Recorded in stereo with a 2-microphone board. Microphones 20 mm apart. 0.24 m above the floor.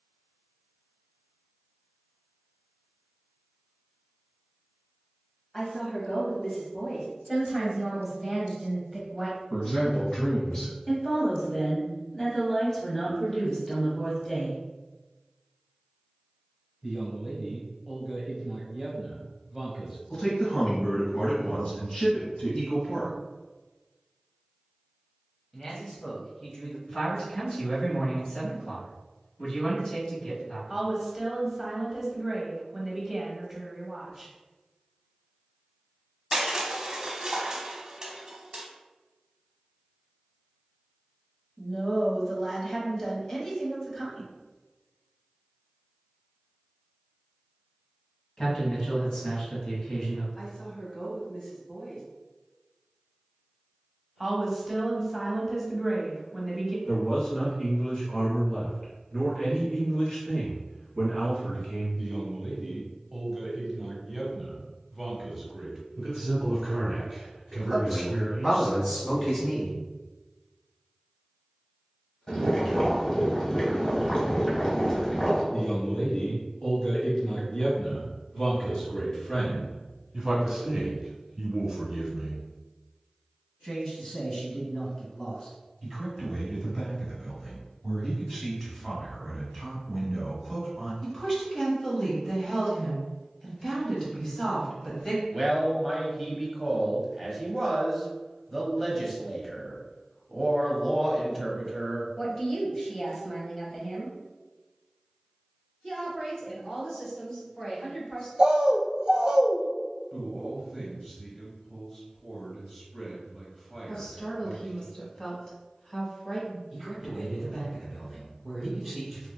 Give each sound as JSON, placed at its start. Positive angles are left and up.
{"t": 5.5, "sound": "a woman speaking", "side_deg": 30, "distance_m": 1.0}
{"t": 7.2, "sound": "a woman speaking", "side_deg": -5, "distance_m": 1.2}
{"t": 9.5, "sound": "a man speaking", "side_deg": 35, "distance_m": 1.7}
{"t": 10.9, "sound": "a woman speaking", "side_deg": 15, "distance_m": 1.5}
{"t": 16.8, "sound": "a man speaking", "side_deg": -5, "distance_m": 1.6}
{"t": 20.1, "sound": "a man speaking", "side_deg": 40, "distance_m": 1.6}
{"t": 25.5, "sound": "a man speaking", "side_deg": 25, "distance_m": 1.1}
{"t": 26.9, "sound": "a man speaking", "side_deg": 40, "distance_m": 1.8}
{"t": 30.7, "sound": "a woman speaking", "side_deg": -15, "distance_m": 0.9}
{"t": 36.3, "sound": "crushing", "side_deg": -35, "distance_m": 0.7}
{"t": 41.6, "sound": "a woman speaking", "side_deg": 15, "distance_m": 1.0}
{"t": 48.4, "sound": "a man speaking", "side_deg": 35, "distance_m": 1.7}
{"t": 50.4, "sound": "a woman speaking", "side_deg": 30, "distance_m": 1.7}
{"t": 54.2, "sound": "a woman speaking", "side_deg": -5, "distance_m": 1.1}
{"t": 56.9, "sound": "a man speaking", "side_deg": 35, "distance_m": 1.9}
{"t": 62.0, "sound": "a man speaking", "side_deg": -15, "distance_m": 0.9}
{"t": 66.0, "sound": "a man speaking", "side_deg": 5, "distance_m": 1.3}
{"t": 67.7, "sound": "a man speaking", "side_deg": 10, "distance_m": 1.7}
{"t": 72.3, "sound": "boiling", "side_deg": 25, "distance_m": 1.2}
{"t": 75.5, "sound": "a man speaking", "side_deg": 25, "distance_m": 1.2}
{"t": 80.1, "sound": "a man speaking", "side_deg": -30, "distance_m": 1.4}
{"t": 83.6, "sound": "a man speaking", "side_deg": 35, "distance_m": 1.9}
{"t": 85.8, "sound": "a man speaking", "side_deg": 15, "distance_m": 1.5}
{"t": 91.0, "sound": "a woman speaking", "side_deg": 20, "distance_m": 1.4}
{"t": 95.3, "sound": "a man speaking", "side_deg": 5, "distance_m": 1.0}
{"t": 102.2, "sound": "a woman speaking", "side_deg": 20, "distance_m": 0.9}
{"t": 105.8, "sound": "a woman speaking", "side_deg": 25, "distance_m": 1.5}
{"t": 108.4, "sound": "a bird", "side_deg": -45, "distance_m": 0.7}
{"t": 110.1, "sound": "a man speaking", "side_deg": 15, "distance_m": 1.2}
{"t": 113.9, "sound": "a woman speaking", "side_deg": 35, "distance_m": 1.4}
{"t": 116.7, "sound": "a man speaking", "side_deg": 5, "distance_m": 1.8}